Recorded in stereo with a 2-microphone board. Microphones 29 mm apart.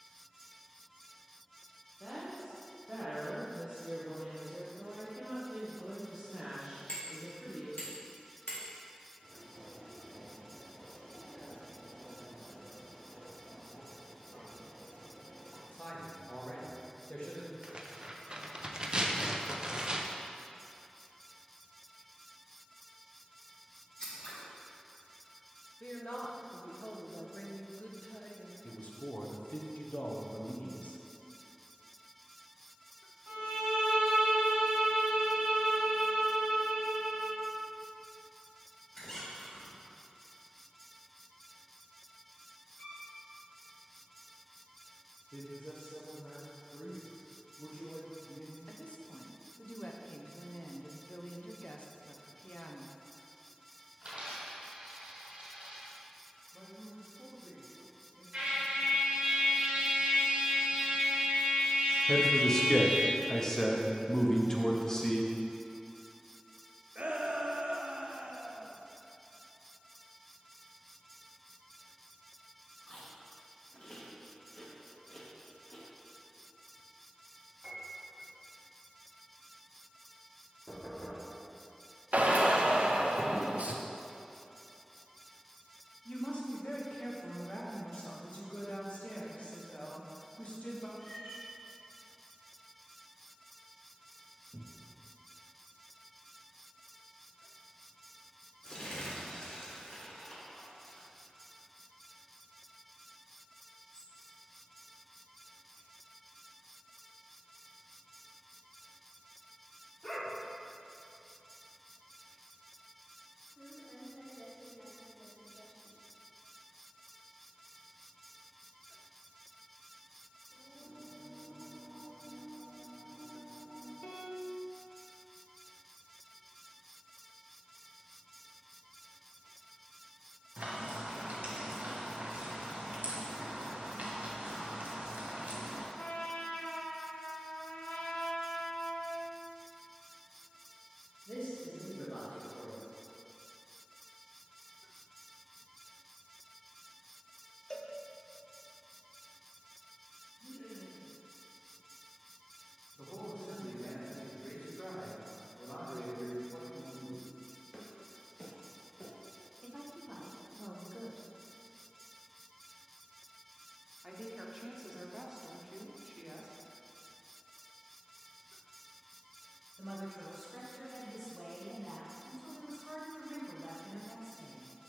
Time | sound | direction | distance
2.0 | a woman speaking | 10° right (ahead or behind) | 1.1 m
6.9 | hammering | 80° left | 1.5 m
9.2 | footsteps | 30° left (ahead or behind) | 2 m
15.7 | a man speaking | 50° left (ahead or behind) | 1.2 m
17.6 | tearing paper | 30° right (ahead or behind) | 0.5 m
24.0 | scissors | 40° left (ahead or behind) | 1.6 m
25.8 | a woman speaking | 55° left (ahead or behind) | 0.7 m
28.6 | a man speaking | 80° left | 0.7 m
33.3 | a violin | 40° right (ahead or behind) | 1.9 m
39.0 | a squeak | 30° left (ahead or behind) | 2.5 m
42.8 | a violin | 50° left (ahead or behind) | 1.6 m
45.3 | a man speaking | 75° left (ahead or behind) | 1.2 m
48.7 | a woman speaking | 55° left (ahead or behind) | 0.6 m
54.0 | a dropped coin | 40° right (ahead or behind) | 2.0 m
56.5 | a man speaking | 60° right (ahead or behind) | 0.9 m
58.3 | a trumpet | 55° right (ahead or behind) | 1.7 m
62.1 | a man speaking | 20° left (ahead or behind) | 0.8 m
67.0 | a shout | 55° right (ahead or behind) | 0.7 m
72.8 | chewing | 25° left (ahead or behind) | 1.0 m
77.6 | a piano | 55° right (ahead or behind) | 1.5 m
80.7 | knocking | 75° left (ahead or behind) | 2.5 m
82.1 | a drill | 65° right (ahead or behind) | 0.6 m
86.0 | a woman speaking | 55° left (ahead or behind) | 1.1 m
91.0 | a cat meowing | 25° left (ahead or behind) | 0.9 m
94.5 | a cupboard door | 55° right (ahead or behind) | 0.6 m
98.6 | crumpling | 40° left (ahead or behind) | 1.2 m
103.9 | a bird | 40° left (ahead or behind) | 1.1 m
110.0 | a dog barking | 30° left (ahead or behind) | 1.5 m
113.5 | a woman speaking | 15° left (ahead or behind) | 2 m
120.5 | singing | 50° right (ahead or behind) | 1.5 m
124.0 | a piano | 75° left (ahead or behind) | 0.8 m
130.6 | frying | 70° right (ahead or behind) | 1.2 m
136.0 | a trumpet | 75° left (ahead or behind) | 0.6 m
141.3 | a man speaking | 75° left (ahead or behind) | 1.6 m
147.7 | a cowbell | 25° left (ahead or behind) | 0.5 m
150.4 | laughter | 40° left (ahead or behind) | 2 m
152.9 | a man speaking | 65° left (ahead or behind) | 1.8 m
157.7 | footsteps | 20° left (ahead or behind) | 1.6 m
159.6 | a woman speaking | 15° right (ahead or behind) | 0.8 m
164.0 | a woman speaking | 15° right (ahead or behind) | 0.8 m
169.8 | a woman speaking | 5° right (ahead or behind) | 1.2 m